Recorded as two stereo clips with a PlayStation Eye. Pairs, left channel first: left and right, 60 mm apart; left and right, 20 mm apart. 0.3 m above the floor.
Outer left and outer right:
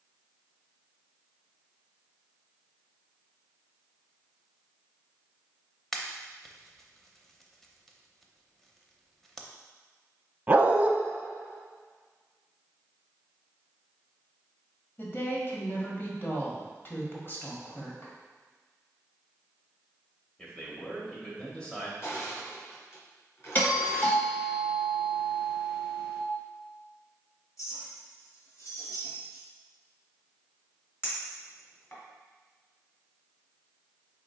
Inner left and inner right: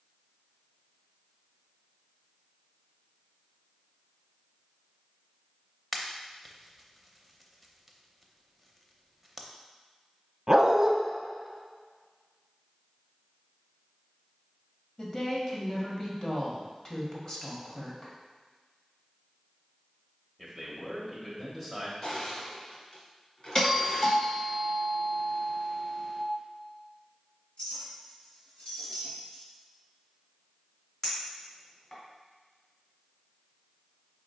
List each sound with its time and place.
5.9 s a pop: 5° left (ahead or behind), 0.6 m
10.5 s a dog barking: 25° right (ahead or behind), 0.6 m
15.0 s a woman speaking: 35° left (ahead or behind), 1.2 m
20.4 s a man speaking: 15° left (ahead or behind), 0.9 m
22.0 s crushing: 45° left (ahead or behind), 1.7 m
23.6 s a doorbell: 30° left (ahead or behind), 1.9 m
27.6 s a clink: 60° left (ahead or behind), 1.7 m
31.0 s a clink: 40° left (ahead or behind), 1.8 m